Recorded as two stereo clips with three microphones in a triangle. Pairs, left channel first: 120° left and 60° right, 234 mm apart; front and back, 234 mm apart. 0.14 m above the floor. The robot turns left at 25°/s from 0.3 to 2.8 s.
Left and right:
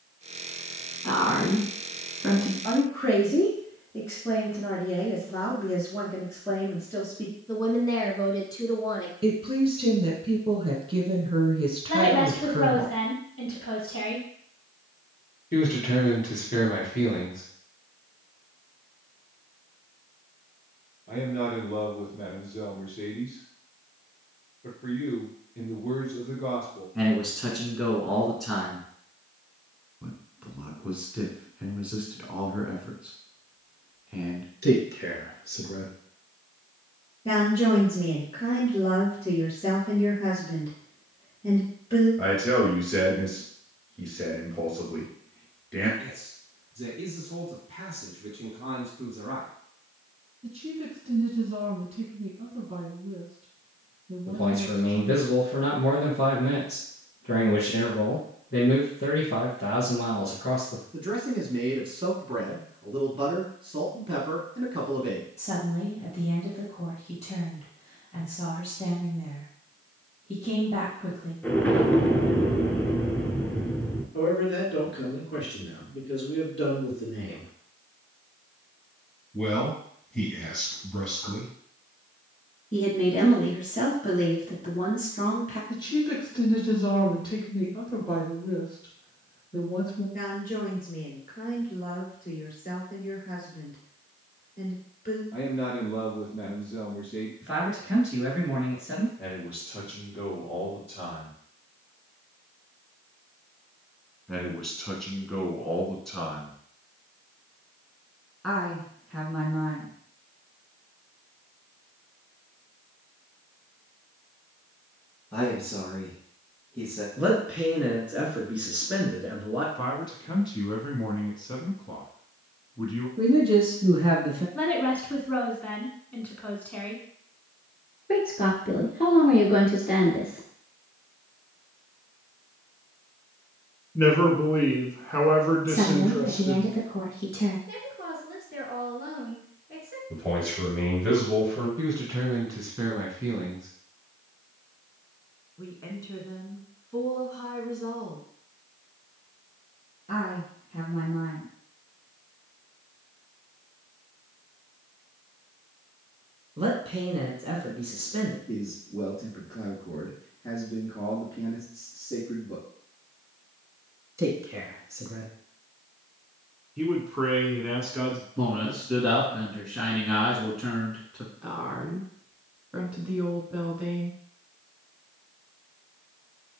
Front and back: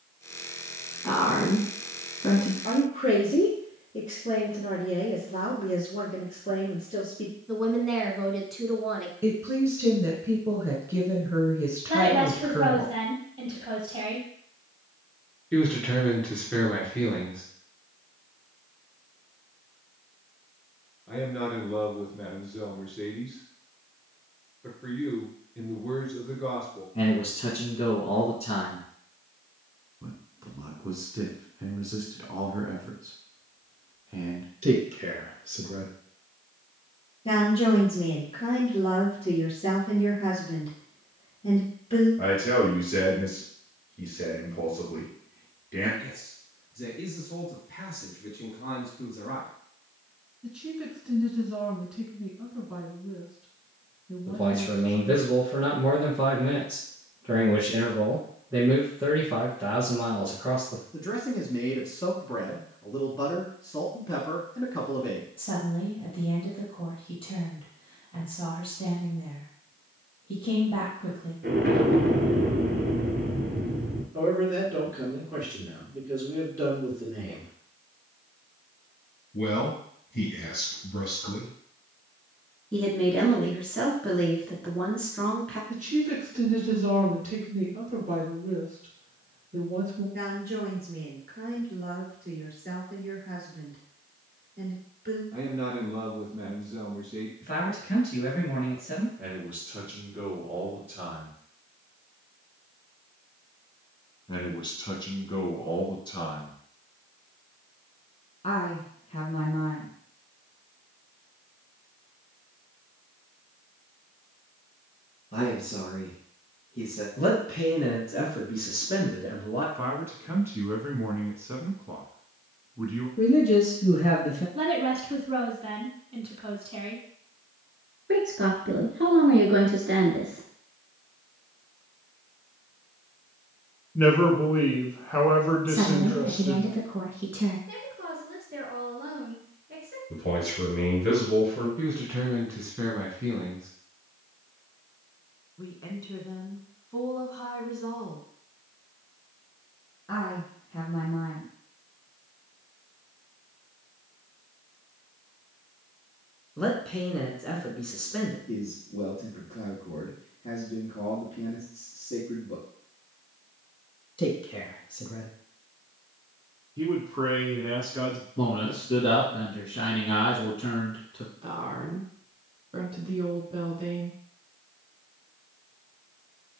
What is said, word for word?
Darn. grunted. Are you crazy? Exclaimed Thénardier, as loudly as one can exclaim and still speak. The women there voted two to one. It pleased him that people had given her his title of colonel. Let it rest with Rose, then, interposed Harry. He was determined to spare my feelings. I am not in love with Mademoiselle Mercedes. But for you, in the words of the gospel... And it was touch and go all the time. But the lock was stiff and resisted all her efforts. And... Take care, said Red. John joins me in kind love to yourself and your husband. And... Bel I tell you, Sadness, he said impulsively. Damn... Yes, there is a sort of passage which inclines to the right. The chief extended his arm and taking the upper by the wrist. The lights remained visible for not more than five minutes, during which interval they moved thirty-five thousand miles across the... The dressing is made of soaked bread, a little butter, salt and pepper, and a couple of eggs. Suddenly, at the end of the court, he turned and saw her standing there. He came back quickly. However, that don't come in question now, because we have done with the name. Well, he asked brusquely. He had made Emily herself believe that the one strong pa- The chief extended his arm and taking the upper by the wrist. There once was... John joins me in kind love to yourself and your husband. And... Bel- I am not in love with Mademoiselle Mercedes. If I were to come to you every morning at seven... And it was touch and go all the time. And it was touch and go all the time. I have my mind. I am sorry, he said. Let pain and its effort be suspended and the light... If I were to come to you every morning at seven o'clock, would you... Religious who have the... Let it rest with Rose, then, interposed Harry. Great Scott, Billy, how long are you going to stand this? Never believe, however disinterested... Suddenly, at the end of the court, he turned. Santa Claus lives there all alone, except... The points remain visible for... He was determined to spare my feelings. We enter, then, full of high resolve. I have my mind. Let pain and its effort be suspended. His well-tempered clavichord has been called the pianist's sacred book. Take care, said Red. He would pray and ask God's... Mona stood up, and her shining eyes were turned to... Darn, grunted the old beldame.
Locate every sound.
1.0 s a woman speaking: 65° left, 1.4 m; by 2.5 s 30° left, 1.4 m
2.6 s a woman speaking: 50° left, 2 m; by 7.3 s 45° left, 2 m
7.5 s a woman speaking: 90° left, 1.1 m
9.2 s a woman speaking: 110° right, 1.2 m
11.9 s a woman speaking: 110° left, 3 m
15.5 s a man speaking: 85° left, 2 m
21.1 s a man speaking: 85° left, 2 m
26.9 s a man speaking: 30° left, 1.3 m
30.0 s a man speaking: 135° right, 1.2 m
34.6 s a man speaking: 135° left, 1.5 m
37.2 s a woman speaking: 55° left, 2.5 m
42.2 s a man speaking: 35° left, 2.5 m
46.0 s a man speaking: 10° right, 2 m
50.4 s a woman speaking: 95° right, 1.5 m
54.3 s a man speaking: 110° left, 1.9 m
60.9 s a man speaking: 40° right, 1.1 m
65.4 s a woman speaking: 65° left, 2.5 m
71.4 s an explosion: 155° right, 0.9 m
74.1 s a man speaking: 110° left, 2.5 m
79.3 s a man speaking: 35° left, 3 m
82.7 s a woman speaking: 85° left, 2 m
85.7 s a woman speaking: 175° left, 1.9 m
90.1 s a woman speaking: 155° left, 2 m
95.3 s a man speaking: 110° left, 2 m
97.4 s a man speaking: 25° left, 2.5 m
99.2 s a man speaking: 100° left, 2.5 m
104.3 s a man speaking: 35° left, 1.1 m
108.4 s a woman speaking: 35° left, 1.2 m
115.3 s a man speaking: 40° left, 1.7 m
117.2 s a man speaking: 20° left, 1.7 m
119.8 s a man speaking: 125° left, 1.1 m
123.2 s a man speaking: 10° right, 1.2 m
124.5 s a woman speaking: 165° right, 1.1 m
128.1 s a woman speaking: 160° left, 1.8 m
133.9 s a man speaking: 65° left, 1.1 m
135.7 s a woman speaking: 105° left, 2.0 m
137.7 s a woman speaking: 150° left, 2.5 m
140.1 s a man speaking: 35° left, 2.5 m
141.8 s a man speaking: 115° right, 1.7 m
145.6 s a woman speaking: 60° left, 1.2 m
150.1 s a woman speaking: 75° left, 1.7 m
156.6 s a man speaking: 80° right, 1.2 m
158.5 s a man speaking: 50° left, 2 m
164.2 s a man speaking: 5° right, 1.0 m
166.8 s a man speaking: 140° right, 1.0 m
168.4 s a man speaking: 30° left, 1.4 m
171.4 s a woman speaking: 140° right, 1.4 m